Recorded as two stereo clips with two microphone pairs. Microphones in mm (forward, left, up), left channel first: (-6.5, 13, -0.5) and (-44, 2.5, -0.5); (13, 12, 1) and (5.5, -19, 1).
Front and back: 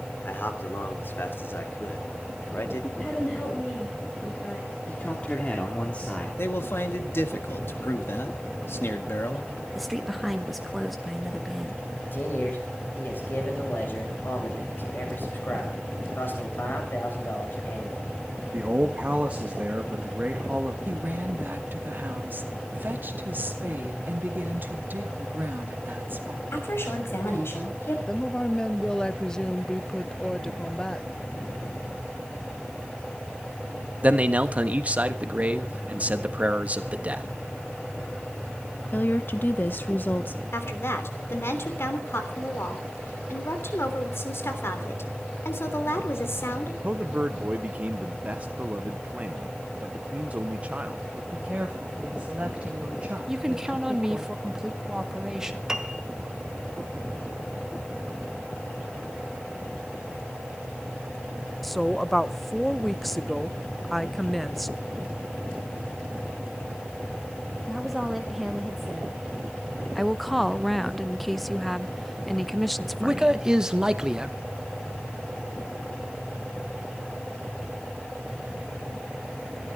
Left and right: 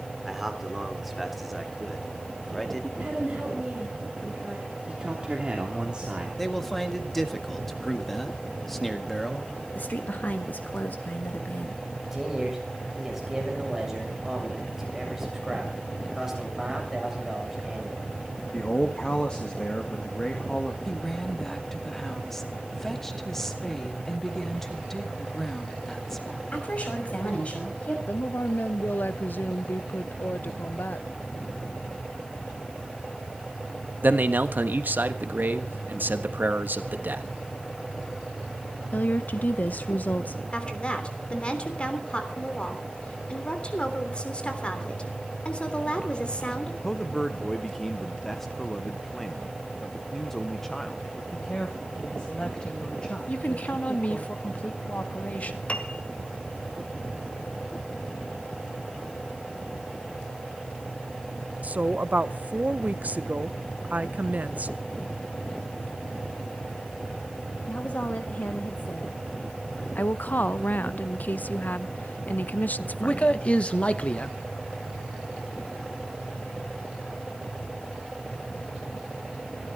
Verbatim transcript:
I hopped along as fast as I could. Right, didn't you? Adam, help me. You dropped your head on one side. They will find it difficult to prove that, sneered Beryl. The street behind was closed by another band. Ten years, he has given the Ledger Almanac to every subscriber, costing five thousand dollars annually. The old palace is there, but the great hall of... He ran back to the house, fetched his spade, and began to dig the ground at that spot. After a short examination, yep. Some of our men will, I presume, be put hors de combat. Then they knelt on each side of the grave and said the prayers of the dead. Failure to do this results. After that, the men took down a pot from the wall and rubbed him over with some stuff out of it, and so the lad was as sound. Until the bird boy became the best beloved clan, like the queen's only child. Be careful, he is electing your child. You can count on me for complete cooperation. So about four weeks ago, I commenced. That was all that Haley had said. I will call round in case you have any commissions for Wicca me. Is likelier.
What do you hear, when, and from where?
0.2 s a man speaking: 20° right, 3 m; by 2.9 s 5° right, 1.8 m
3.0 s a woman speaking: 40° right, 7.5 m
4.9 s a man speaking: 45° right, 3 m
6.4 s a man speaking: 5° right, 1.7 m
9.8 s a woman speaking: 105° left, 1.5 m
12.0 s a man speaking: 25° right, 7 m
18.5 s a man speaking: 135° left, 1.9 m
20.9 s a woman speaking: 155° left, 2.5 m
26.5 s a woman speaking: 30° left, 6 m
28.1 s a woman speaking: 90° left, 0.7 m
34.0 s a man speaking: 115° right, 1.3 m
38.9 s a woman speaking: 50° left, 0.8 m
40.5 s a woman speaking: 25° left, 3 m
46.8 s a man speaking: 155° left, 0.8 m
51.3 s a woman speaking: 135° left, 2.0 m
53.3 s a woman speaking: 115° left, 2.0 m
55.7 s a piano: 120° left, 1.7 m
61.6 s a woman speaking: 75° right, 0.7 m
67.7 s a woman speaking: 105° left, 1.1 m
70.0 s a woman speaking: 105° left, 0.7 m
73.0 s a man speaking: 120° left, 1.4 m